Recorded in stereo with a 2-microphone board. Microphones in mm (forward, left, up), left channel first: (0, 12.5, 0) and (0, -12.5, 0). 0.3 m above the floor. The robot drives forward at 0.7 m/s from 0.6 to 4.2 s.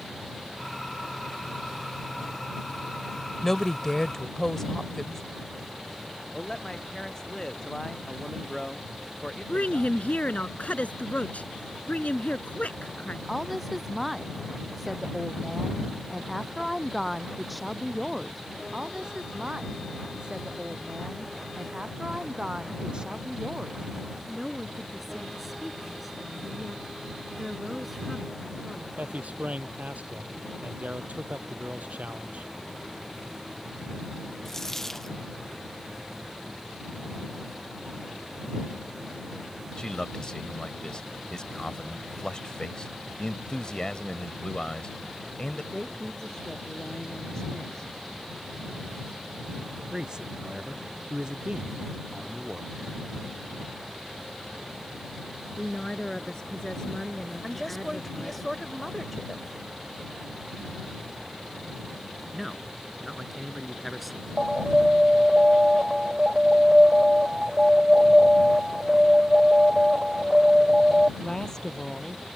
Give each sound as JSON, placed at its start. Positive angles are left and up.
{"t": 3.4, "sound": "a woman speaking", "side_deg": 15}
{"t": 6.3, "sound": "a man speaking", "side_deg": 25}
{"t": 9.5, "sound": "a woman speaking", "side_deg": 75}
{"t": 13.3, "sound": "a woman speaking", "side_deg": 0}
{"t": 18.7, "sound": "a woman speaking", "side_deg": -35}
{"t": 24.3, "sound": "a woman speaking", "side_deg": -5}
{"t": 29.0, "sound": "a man speaking", "side_deg": -80}
{"t": 34.5, "sound": "a dropped coin", "side_deg": 15}
{"t": 39.8, "sound": "a man speaking", "side_deg": 30}
{"t": 45.7, "sound": "a woman speaking", "side_deg": 20}
{"t": 49.9, "sound": "a man speaking", "side_deg": -30}
{"t": 55.6, "sound": "a woman speaking", "side_deg": 25}
{"t": 57.4, "sound": "a woman speaking", "side_deg": 0}
{"t": 62.3, "sound": "a man speaking", "side_deg": 0}
{"t": 64.4, "sound": "an alarm", "side_deg": -20}
{"t": 71.2, "sound": "a woman speaking", "side_deg": 25}